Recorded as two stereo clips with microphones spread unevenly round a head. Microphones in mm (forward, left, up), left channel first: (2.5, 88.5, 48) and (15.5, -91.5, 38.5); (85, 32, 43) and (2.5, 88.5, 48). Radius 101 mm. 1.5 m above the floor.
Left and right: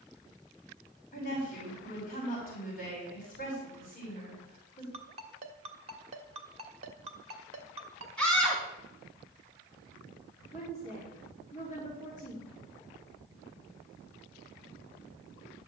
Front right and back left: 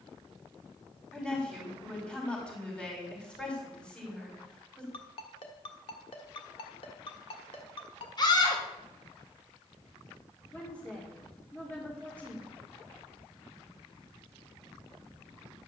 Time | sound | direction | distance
1.1 | a woman speaking | 45° left | 5.5 m
4.9 | a ringtone | 35° right | 1.5 m
8.2 | a scream | 10° left | 5 m
10.5 | a woman speaking | 40° left | 4 m